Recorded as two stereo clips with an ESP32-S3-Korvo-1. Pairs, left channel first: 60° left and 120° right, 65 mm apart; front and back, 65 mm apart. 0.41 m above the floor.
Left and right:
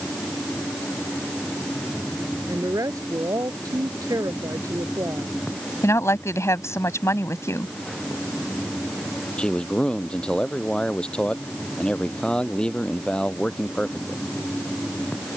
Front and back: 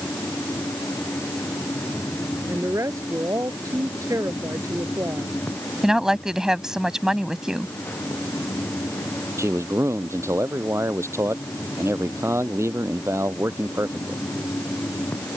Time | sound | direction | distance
2.5 | a woman speaking | 145° right | ?
5.8 | a woman speaking | 100° left | ?
9.4 | a man speaking | 140° left | ?